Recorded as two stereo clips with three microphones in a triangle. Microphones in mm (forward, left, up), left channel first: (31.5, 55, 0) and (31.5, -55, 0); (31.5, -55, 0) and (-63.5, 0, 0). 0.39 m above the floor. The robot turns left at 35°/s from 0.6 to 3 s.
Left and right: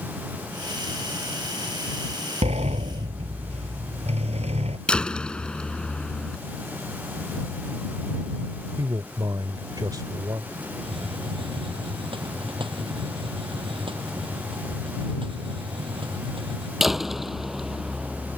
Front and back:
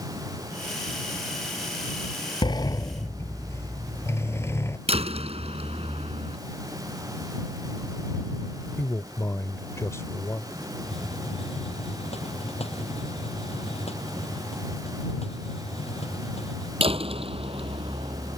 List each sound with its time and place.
2.4 s a sliding door: 75° right; by 4.8 s 95° right
4.9 s a door slam: 170° left
8.8 s a man speaking: 75° right
10.8 s a hiss: 50° right
16.8 s a door slam: straight behind